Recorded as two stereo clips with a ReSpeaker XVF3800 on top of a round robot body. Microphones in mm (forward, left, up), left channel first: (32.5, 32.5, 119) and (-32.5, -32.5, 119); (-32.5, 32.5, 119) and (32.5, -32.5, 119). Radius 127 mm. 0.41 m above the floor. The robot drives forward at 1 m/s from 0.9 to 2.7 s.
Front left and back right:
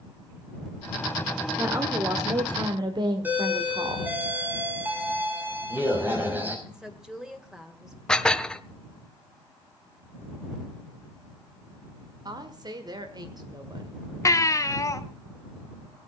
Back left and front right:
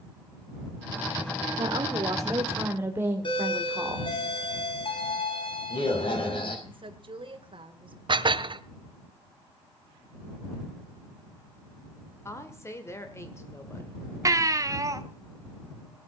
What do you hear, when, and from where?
1.6 s a woman speaking: 70° right, 2 m; by 4.1 s 110° right, 2 m
3.2 s a doorbell: 155° left, 5.5 m
6.7 s a woman speaking: 55° right, 2 m
8.1 s dishes clattering: 35° right, 1.1 m
12.2 s a woman speaking: 170° right, 1.7 m
14.2 s a baby crying: straight ahead, 1.3 m